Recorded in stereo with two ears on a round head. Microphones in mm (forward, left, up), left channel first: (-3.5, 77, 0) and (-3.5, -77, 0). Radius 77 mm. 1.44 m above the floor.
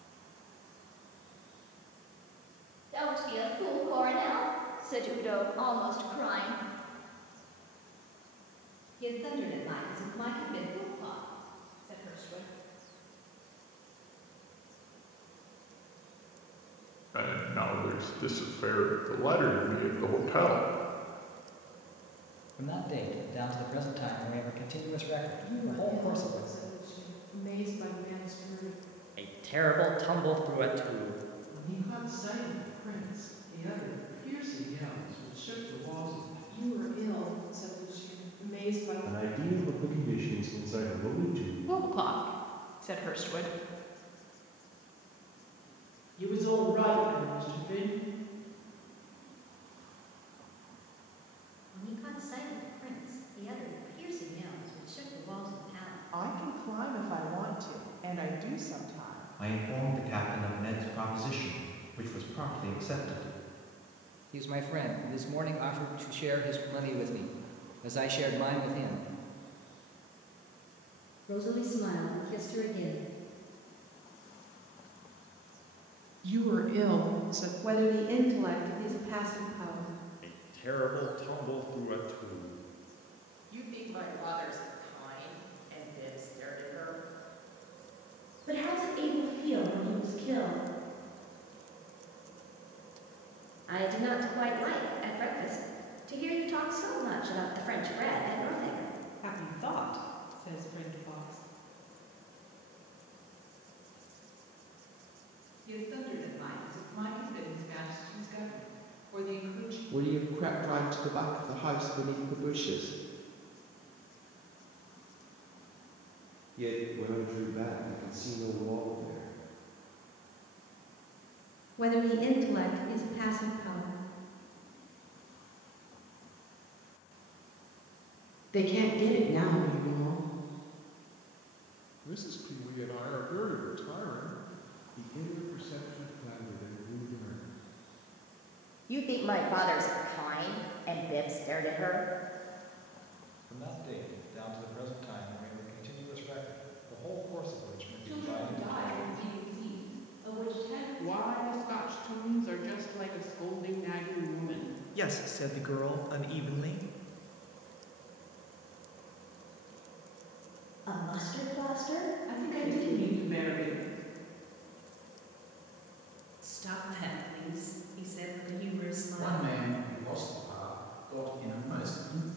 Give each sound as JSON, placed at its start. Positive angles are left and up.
{"t": 2.9, "sound": "a woman speaking", "side_deg": -30, "distance_m": 2.0}
{"t": 9.0, "sound": "a woman speaking", "side_deg": 40, "distance_m": 1.5}
{"t": 10.7, "sound": "a woman speaking", "side_deg": -20, "distance_m": 1.1}
{"t": 17.1, "sound": "a man speaking", "side_deg": 25, "distance_m": 0.6}
{"t": 22.6, "sound": "a man speaking", "side_deg": 50, "distance_m": 0.8}
{"t": 25.4, "sound": "a woman speaking", "side_deg": 65, "distance_m": 0.6}
{"t": 29.2, "sound": "a man speaking", "side_deg": -55, "distance_m": 0.6}
{"t": 31.5, "sound": "a woman speaking", "side_deg": -65, "distance_m": 2.0}
{"t": 36.5, "sound": "a woman speaking", "side_deg": 40, "distance_m": 1.7}
{"t": 39.0, "sound": "a man speaking", "side_deg": -15, "distance_m": 0.6}
{"t": 41.7, "sound": "a woman speaking", "side_deg": 10, "distance_m": 0.9}
{"t": 46.2, "sound": "a woman speaking", "side_deg": 60, "distance_m": 1.5}
{"t": 51.7, "sound": "a woman speaking", "side_deg": -5, "distance_m": 1.8}
{"t": 56.1, "sound": "a woman speaking", "side_deg": -30, "distance_m": 0.8}
{"t": 59.4, "sound": "a man speaking", "side_deg": 5, "distance_m": 1.4}
{"t": 64.3, "sound": "a man speaking", "side_deg": -50, "distance_m": 0.6}
{"t": 71.3, "sound": "a woman speaking", "side_deg": 60, "distance_m": 0.6}
{"t": 76.2, "sound": "a woman speaking", "side_deg": -70, "distance_m": 0.7}
{"t": 77.6, "sound": "a woman speaking", "side_deg": -15, "distance_m": 0.9}
{"t": 80.2, "sound": "a man speaking", "side_deg": 55, "distance_m": 0.6}
{"t": 83.5, "sound": "a woman speaking", "side_deg": -85, "distance_m": 1.3}
{"t": 88.5, "sound": "a woman speaking", "side_deg": -50, "distance_m": 2.5}
{"t": 93.7, "sound": "a woman speaking", "side_deg": -65, "distance_m": 1.2}
{"t": 99.2, "sound": "a woman speaking", "side_deg": 35, "distance_m": 0.9}
{"t": 105.7, "sound": "a woman speaking", "side_deg": -80, "distance_m": 2.0}
{"t": 109.9, "sound": "a woman speaking", "side_deg": -35, "distance_m": 0.5}
{"t": 116.6, "sound": "a man speaking", "side_deg": -45, "distance_m": 0.7}
{"t": 121.8, "sound": "a woman speaking", "side_deg": 65, "distance_m": 0.8}
{"t": 128.5, "sound": "a woman speaking", "side_deg": 65, "distance_m": 1.0}
{"t": 132.1, "sound": "a man speaking", "side_deg": 30, "distance_m": 0.6}
{"t": 135.0, "sound": "a man speaking", "side_deg": 40, "distance_m": 0.6}
{"t": 138.9, "sound": "a woman speaking", "side_deg": 15, "distance_m": 0.8}
{"t": 143.5, "sound": "a man speaking", "side_deg": 10, "distance_m": 1.1}
{"t": 148.1, "sound": "a woman speaking", "side_deg": -70, "distance_m": 2.5}
{"t": 151.0, "sound": "a woman speaking", "side_deg": 50, "distance_m": 1.0}
{"t": 154.9, "sound": "a man speaking", "side_deg": 80, "distance_m": 0.6}
{"t": 160.9, "sound": "a woman speaking", "side_deg": 30, "distance_m": 1.0}
{"t": 162.3, "sound": "a woman speaking", "side_deg": -20, "distance_m": 2.5}
{"t": 166.4, "sound": "a woman speaking", "side_deg": -50, "distance_m": 1.3}
{"t": 169.2, "sound": "a man speaking", "side_deg": -80, "distance_m": 2.0}